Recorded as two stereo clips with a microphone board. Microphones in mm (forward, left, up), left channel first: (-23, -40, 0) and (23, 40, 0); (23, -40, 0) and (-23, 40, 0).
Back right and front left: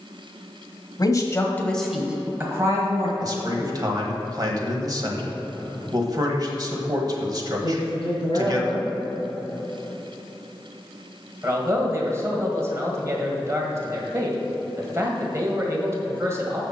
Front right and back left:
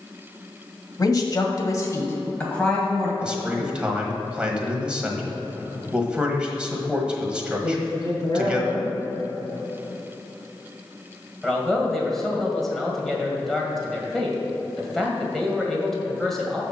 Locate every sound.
1.0 s a woman speaking: 90° right, 1.5 m; by 3.1 s 25° left, 2 m
3.2 s a man speaking: 45° left, 1.4 m
7.6 s a man speaking: 105° right, 3 m
11.4 s a man speaking: 25° left, 1.8 m